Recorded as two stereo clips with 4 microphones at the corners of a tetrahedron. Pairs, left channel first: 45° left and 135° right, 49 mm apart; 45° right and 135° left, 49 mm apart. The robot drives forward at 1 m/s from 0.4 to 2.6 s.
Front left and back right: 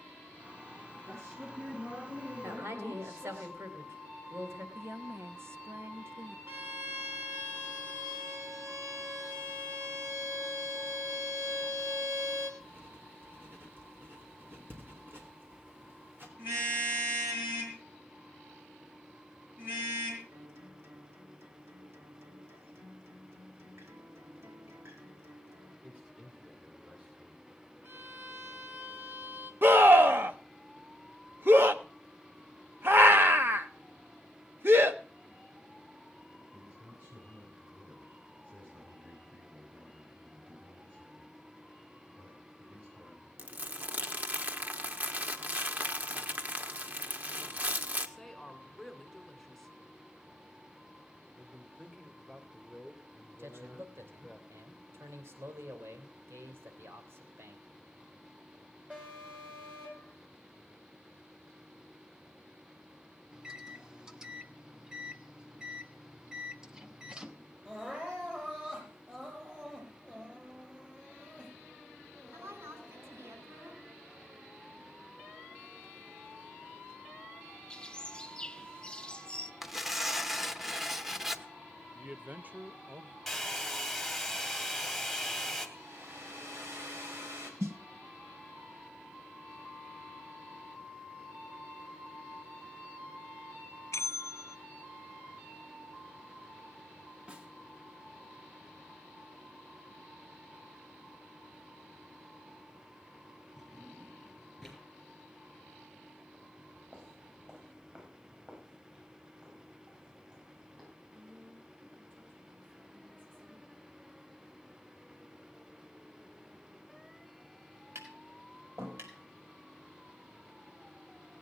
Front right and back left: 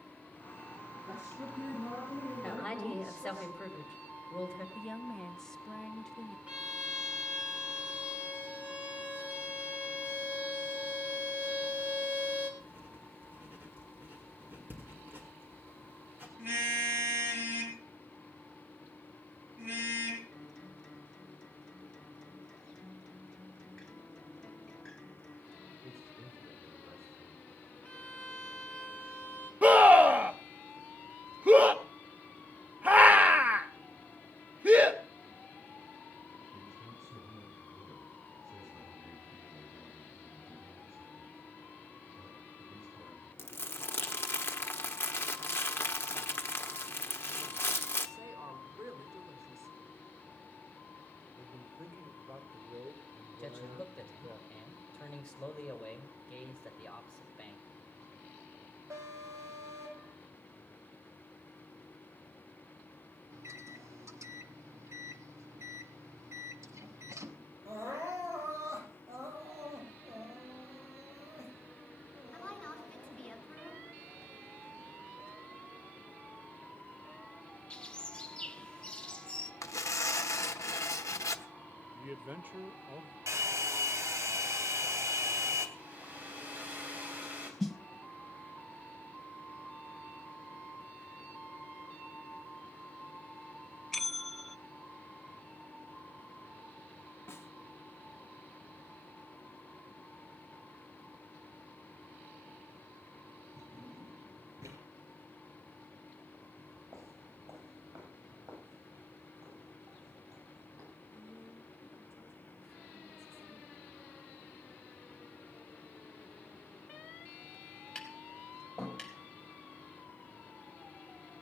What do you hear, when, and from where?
1.1 s a woman speaking: 170° right, 7.5 m
2.4 s a woman speaking: 115° right, 3.5 m
4.8 s a woman speaking: 120° right, 0.8 m
6.5 s a violin: 155° right, 3 m
12.6 s writing: 175° right, 4 m
16.4 s a car horn: 175° right, 4.5 m
20.3 s a guitar: 120° right, 2.5 m
25.8 s a man speaking: 155° left, 3 m
27.8 s a violin: 105° right, 2 m
29.6 s a scream: 170° right, 1.3 m
36.5 s a man speaking: 165° left, 8 m
43.4 s crumpling: 85° right, 1.3 m
48.2 s a woman speaking: 135° left, 3 m
51.4 s a man speaking: 150° left, 2.5 m
53.4 s a man speaking: 110° right, 3 m
58.9 s an alarm: 160° left, 8 m
63.3 s a microwave: 145° left, 0.9 m
67.7 s crying: 155° left, 5.5 m
72.3 s a woman speaking: 110° right, 5 m
77.7 s a bird: 5° right, 0.6 m
79.6 s tearing paper: 55° right, 1.0 m
82.0 s a man speaking: straight behind, 0.7 m
83.3 s a hair dryer: 130° left, 2.0 m
85.8 s a hair dryer: 165° right, 4 m
87.6 s a snare drum: 130° right, 1.4 m
93.9 s a bell: 40° left, 0.5 m
97.3 s a snare drum: 75° right, 1.0 m
103.6 s a drawer: 140° left, 4.5 m
106.6 s footsteps: 155° left, 7.5 m
111.1 s a woman speaking: 170° left, 9.5 m
118.0 s tapping: 120° right, 5.5 m